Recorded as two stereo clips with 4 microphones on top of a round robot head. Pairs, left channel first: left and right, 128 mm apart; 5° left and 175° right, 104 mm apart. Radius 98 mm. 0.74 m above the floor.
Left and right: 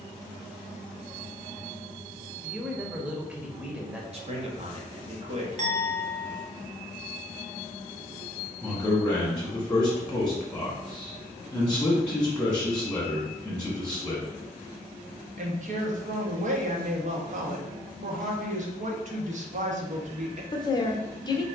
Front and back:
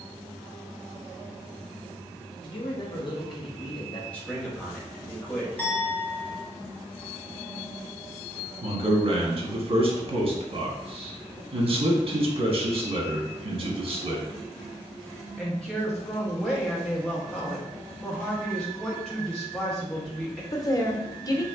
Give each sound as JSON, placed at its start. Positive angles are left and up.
{"t": 2.4, "sound": "a man speaking", "azimuth_deg": -10, "distance_m": 0.9}
{"t": 4.1, "sound": "a man speaking", "azimuth_deg": -70, "distance_m": 1.0}
{"t": 5.6, "sound": "a clink", "azimuth_deg": -70, "distance_m": 0.9}
{"t": 8.6, "sound": "a man speaking", "azimuth_deg": 175, "distance_m": 1.2}
{"t": 15.4, "sound": "a woman speaking", "azimuth_deg": -80, "distance_m": 0.9}
{"t": 20.5, "sound": "a woman speaking", "azimuth_deg": 45, "distance_m": 0.8}